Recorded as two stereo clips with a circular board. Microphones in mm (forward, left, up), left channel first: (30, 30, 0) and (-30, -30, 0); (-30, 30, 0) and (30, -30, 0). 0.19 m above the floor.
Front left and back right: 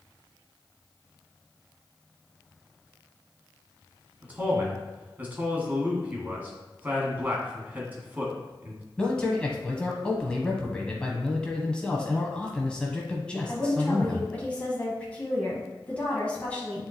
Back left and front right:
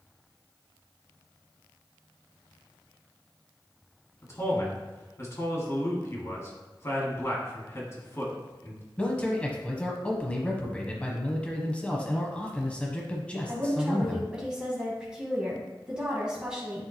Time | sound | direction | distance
4.2 | a man speaking | 165° left | 1.8 m
9.0 | a man speaking | 95° left | 1.0 m
13.5 | a woman speaking | 15° left | 1.5 m